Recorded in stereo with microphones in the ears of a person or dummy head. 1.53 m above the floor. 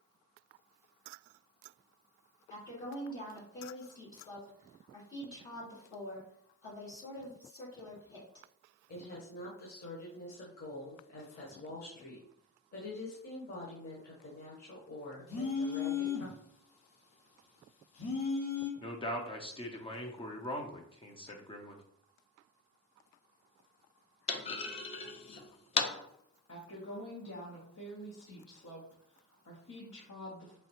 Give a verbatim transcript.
After going down a fairly steep slope, our feet trod the floor of a sort of circular pit. It has not the sordidness of gold, as has Wall Street, but it is the embodiment of the natural ore and the ragged. No doubt I stated my inquiry wrongly, Kane said grimly. After going down a fairly steep slope, our feet trod the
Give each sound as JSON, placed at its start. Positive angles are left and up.
{"t": 2.5, "sound": "a woman speaking", "side_deg": 30, "distance_m": 2.5}
{"t": 8.9, "sound": "a woman speaking", "side_deg": 45, "distance_m": 1.0}
{"t": 15.3, "sound": "a phone buzzing", "side_deg": 55, "distance_m": 1.4}
{"t": 18.8, "sound": "a man speaking", "side_deg": 20, "distance_m": 0.6}
{"t": 24.3, "sound": "a clunk", "side_deg": 30, "distance_m": 0.8}
{"t": 26.5, "sound": "a woman speaking", "side_deg": 70, "distance_m": 1.0}